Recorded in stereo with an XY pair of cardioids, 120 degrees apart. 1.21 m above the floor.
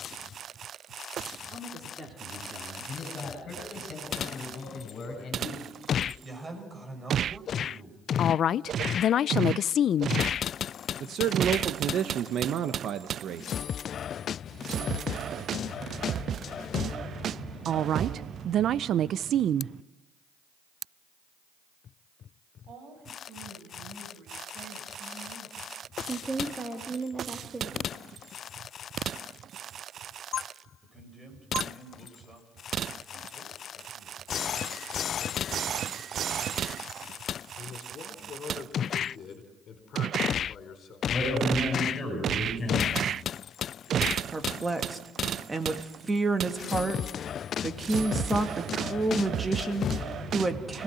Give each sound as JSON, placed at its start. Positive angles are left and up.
{"t": 1.5, "sound": "a man speaking", "azimuth_deg": -15, "distance_m": 4.5}
{"t": 2.9, "sound": "a man speaking", "azimuth_deg": 45, "distance_m": 5.5}
{"t": 6.2, "sound": "a man speaking", "azimuth_deg": -25, "distance_m": 6.5}
{"t": 8.2, "sound": "a woman speaking", "azimuth_deg": 55, "distance_m": 0.5}
{"t": 11.0, "sound": "a man speaking", "azimuth_deg": -55, "distance_m": 1.1}
{"t": 17.6, "sound": "a woman speaking", "azimuth_deg": -55, "distance_m": 0.5}
{"t": 22.7, "sound": "a woman speaking", "azimuth_deg": -50, "distance_m": 6.5}
{"t": 26.1, "sound": "a woman speaking", "azimuth_deg": -15, "distance_m": 2.0}
{"t": 30.8, "sound": "a man speaking", "azimuth_deg": -15, "distance_m": 6.0}
{"t": 37.6, "sound": "a man speaking", "azimuth_deg": 50, "distance_m": 4.5}
{"t": 41.1, "sound": "a man speaking", "azimuth_deg": 30, "distance_m": 9.5}
{"t": 44.3, "sound": "a woman speaking", "azimuth_deg": -20, "distance_m": 2.0}